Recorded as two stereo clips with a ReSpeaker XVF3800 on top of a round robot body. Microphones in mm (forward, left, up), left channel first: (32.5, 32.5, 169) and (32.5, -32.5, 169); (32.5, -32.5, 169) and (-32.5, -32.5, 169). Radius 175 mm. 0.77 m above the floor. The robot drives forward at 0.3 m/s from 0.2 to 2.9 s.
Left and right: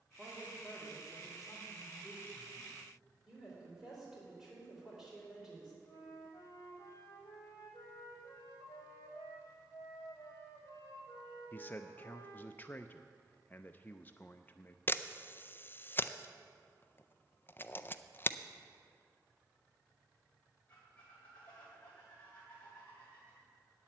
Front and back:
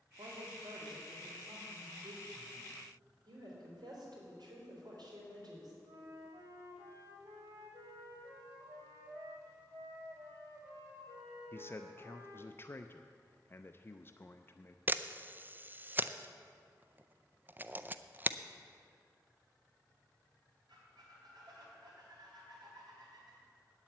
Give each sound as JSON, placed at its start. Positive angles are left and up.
{"t": 0.2, "sound": "a man speaking", "azimuth_deg": -175, "distance_m": 2.0}
{"t": 3.2, "sound": "a woman speaking", "azimuth_deg": -170, "distance_m": 4.0}
{"t": 5.8, "sound": "a flute", "azimuth_deg": 135, "distance_m": 0.7}
{"t": 11.5, "sound": "a man speaking", "azimuth_deg": 35, "distance_m": 0.6}
{"t": 14.9, "sound": "a camera shutter", "azimuth_deg": 130, "distance_m": 0.5}
{"t": 20.7, "sound": "a squeak", "azimuth_deg": 160, "distance_m": 2.0}